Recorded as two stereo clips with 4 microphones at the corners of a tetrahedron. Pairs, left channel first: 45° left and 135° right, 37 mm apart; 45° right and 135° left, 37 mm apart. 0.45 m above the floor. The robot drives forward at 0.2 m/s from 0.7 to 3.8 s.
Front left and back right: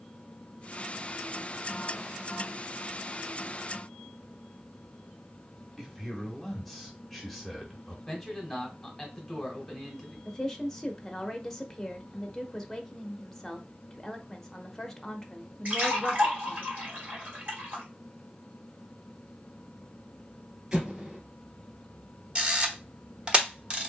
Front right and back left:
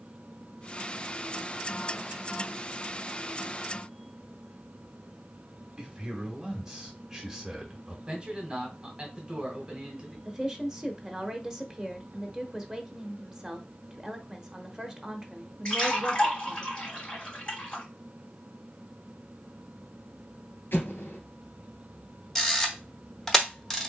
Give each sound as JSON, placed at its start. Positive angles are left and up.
{"t": 5.8, "sound": "a man speaking", "azimuth_deg": 135, "distance_m": 1.1}
{"t": 8.1, "sound": "a man speaking", "azimuth_deg": 125, "distance_m": 1.4}
{"t": 10.2, "sound": "a woman speaking", "azimuth_deg": 115, "distance_m": 0.7}
{"t": 15.7, "sound": "a splash", "azimuth_deg": -110, "distance_m": 2.5}
{"t": 20.7, "sound": "an explosion", "azimuth_deg": -70, "distance_m": 1.7}
{"t": 22.4, "sound": "a camera shutter", "azimuth_deg": -120, "distance_m": 0.9}